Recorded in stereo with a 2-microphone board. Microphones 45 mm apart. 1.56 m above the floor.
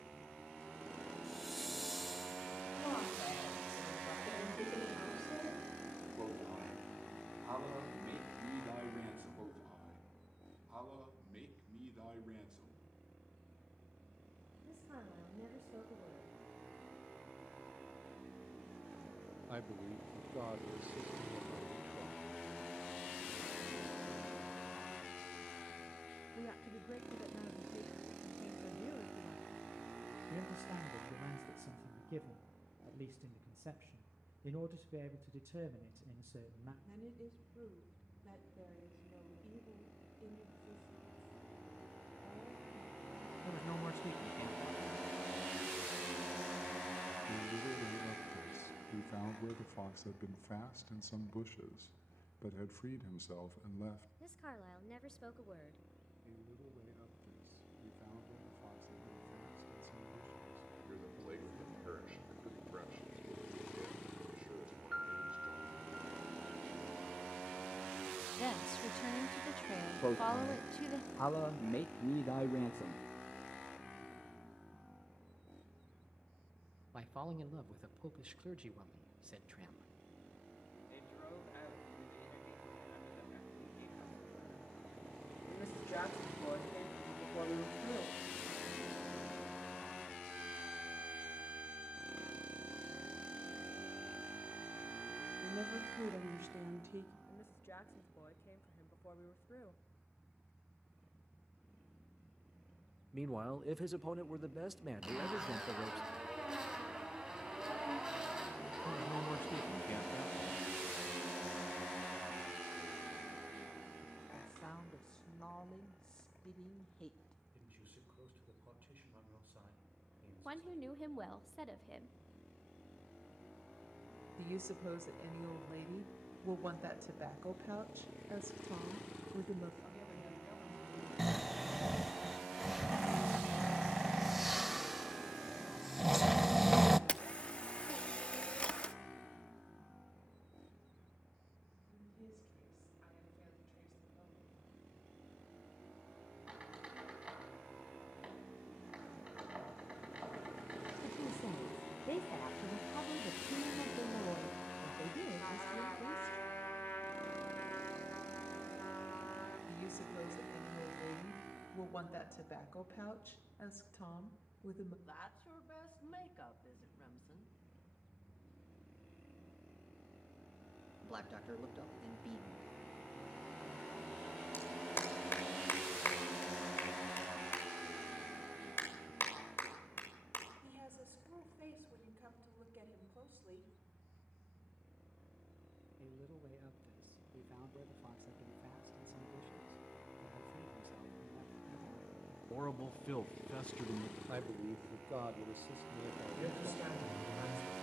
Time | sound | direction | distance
1.2 | a hiss | 5° right (ahead or behind) | 2 m
2.8 | a woman speaking | 70° left (ahead or behind) | 9 m
4.2 | a woman speaking | 45° left (ahead or behind) | 6.5 m
6.2 | a man speaking | 45° right (ahead or behind) | 4.5 m
9.4 | a man speaking | 20° right (ahead or behind) | 4 m
14.7 | a woman speaking | 75° right (ahead or behind) | 3 m
19.5 | a man speaking | 35° right (ahead or behind) | 0.6 m
26.4 | a woman speaking | 35° left (ahead or behind) | 0.8 m
30.3 | a man speaking | 75° right (ahead or behind) | 1.3 m
36.8 | a woman speaking | 35° right (ahead or behind) | 2.5 m
43.4 | a man speaking | 80° left | 1.7 m
47.3 | a man speaking | 75° left (ahead or behind) | 1.2 m
54.2 | a woman speaking | 15° left (ahead or behind) | 0.8 m
56.2 | a man speaking | 55° right (ahead or behind) | 1.7 m
60.9 | a man speaking | 30° right (ahead or behind) | 4 m
64.9 | a piano | 15° right (ahead or behind) | 2 m
68.4 | a woman speaking | 25° left (ahead or behind) | 0.6 m
70.0 | a man speaking | 45° left (ahead or behind) | 0.6 m
76.9 | a man speaking | 25° right (ahead or behind) | 1.1 m
80.9 | a man speaking | 55° left (ahead or behind) | 3 m
85.5 | a woman speaking | 75° left (ahead or behind) | 3 m
90.3 | a violin | 30° right (ahead or behind) | 9 m
95.4 | a woman speaking | 90° right | 2.0 m
97.3 | a woman speaking | 60° left (ahead or behind) | 0.8 m
103.1 | a man speaking | 5° right (ahead or behind) | 0.7 m
105.0 | a zipper | 15° right (ahead or behind) | 8.5 m
108.8 | a man speaking | 50° left (ahead or behind) | 1.4 m
114.3 | a woman speaking | 25° left (ahead or behind) | 0.8 m
117.5 | a man speaking | 40° right (ahead or behind) | 5.5 m
120.5 | a woman speaking | centre (ahead or behind) | 1.1 m
124.4 | a woman speaking | 65° right (ahead or behind) | 1.4 m
129.8 | a man speaking | 15° left (ahead or behind) | 4.5 m
131.2 | snoring | 5° right (ahead or behind) | 0.6 m
137.1 | a camera shutter | 30° left (ahead or behind) | 1.1 m
141.9 | a woman speaking | 10° left (ahead or behind) | 9 m
146.5 | a squeak | 25° right (ahead or behind) | 5 m
151.0 | a woman speaking | 65° left (ahead or behind) | 1.2 m
155.4 | a trumpet | 60° left (ahead or behind) | 3 m
159.7 | a woman speaking | 60° left (ahead or behind) | 3 m
165.1 | a woman speaking | 35° left (ahead or behind) | 2 m
171.0 | a man speaking | 15° right (ahead or behind) | 2.0 m
174.5 | a clap | 60° left (ahead or behind) | 6.5 m
180.6 | a woman speaking | 55° right (ahead or behind) | 6 m
186.0 | a man speaking | 40° right (ahead or behind) | 1.2 m
192.5 | a man speaking | 25° left (ahead or behind) | 0.6 m
194.3 | a man speaking | 50° right (ahead or behind) | 1.5 m
196.4 | a man speaking | 65° right (ahead or behind) | 7.5 m